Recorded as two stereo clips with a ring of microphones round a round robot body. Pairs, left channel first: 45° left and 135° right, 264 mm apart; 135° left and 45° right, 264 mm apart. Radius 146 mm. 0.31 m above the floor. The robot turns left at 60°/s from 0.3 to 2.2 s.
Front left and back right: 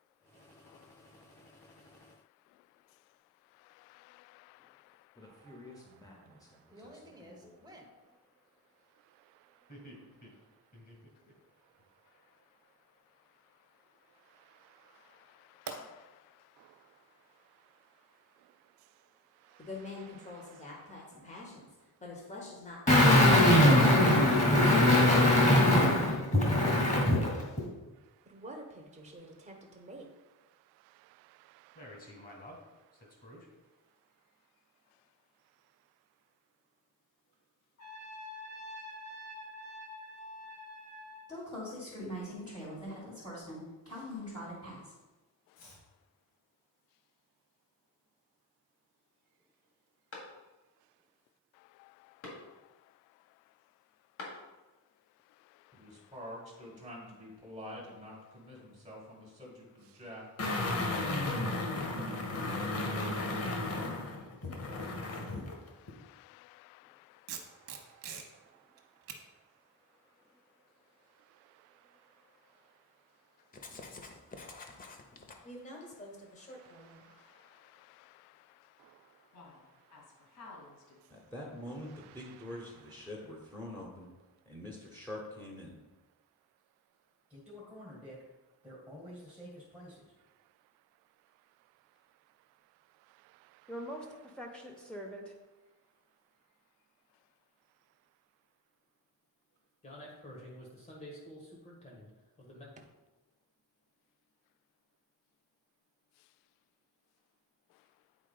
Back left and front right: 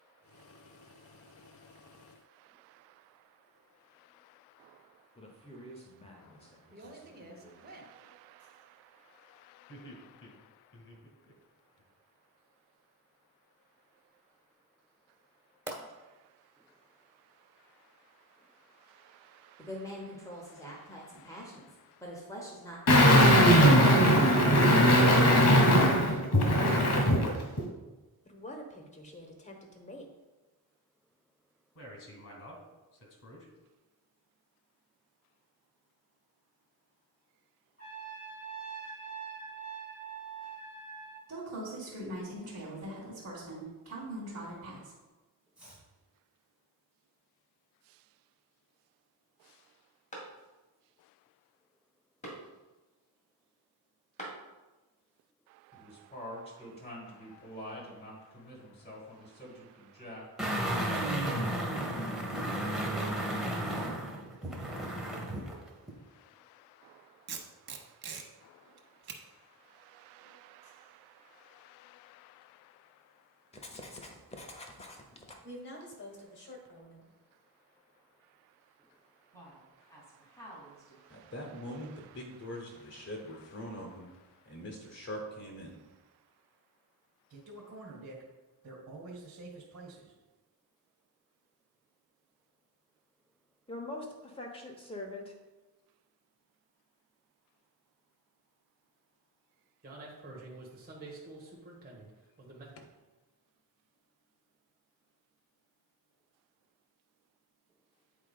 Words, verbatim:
What a furious madness. The only thing is, when? The good man controls his appetites and passions, but his flesh is not. But what a picture she had attempted to make. There is he, my love, said Scrooge. Still closely scrutinizing the trail of the Headless Horseman, Calhoun trotted past. Park, still trying to be polite and not to commit himself on the subject of Jack. We have now disposed of the short building. Why, as for Hal, at that moment the big doors of the shed were thrown open and Mister Sharp came in. Get to a corner, Dick. They're always the safest places. Your most affectionate servant, John F. Pershing was the Sunday school superintendent of the Met.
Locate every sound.
5.2 s a man speaking: 105° left, 1.1 m
6.7 s a woman speaking: 70° right, 1.2 m
9.7 s laughter: 95° left, 2.5 m
15.7 s a pop: 130° right, 1.2 m
19.6 s a woman speaking: 70° left, 1.3 m
22.9 s a drill: 105° left, 1.8 m
28.2 s a woman speaking: straight behind, 1.1 m
31.8 s a man speaking: 100° left, 2.5 m
37.8 s a trumpet: 75° left, 3.5 m
41.3 s a woman speaking: 30° right, 2.5 m
45.5 s chopping: 40° left, 3 m
50.1 s a clap: 75° left, 2.0 m
55.7 s a man speaking: 170° left, 1.6 m
60.4 s a drill: 45° left, 1.2 m
67.3 s tape being pulled: 95° right, 0.9 m
73.5 s writing: 80° left, 0.9 m
75.4 s a woman speaking: 100° left, 1.7 m
79.3 s a woman speaking: 55° left, 2.5 m
81.1 s a man speaking: 125° left, 1.2 m
87.3 s a man speaking: 50° right, 2 m
93.7 s a woman speaking: 125° left, 0.9 m
99.8 s a man speaking: 10° right, 1.5 m
102.8 s a drawer: 165° left, 0.7 m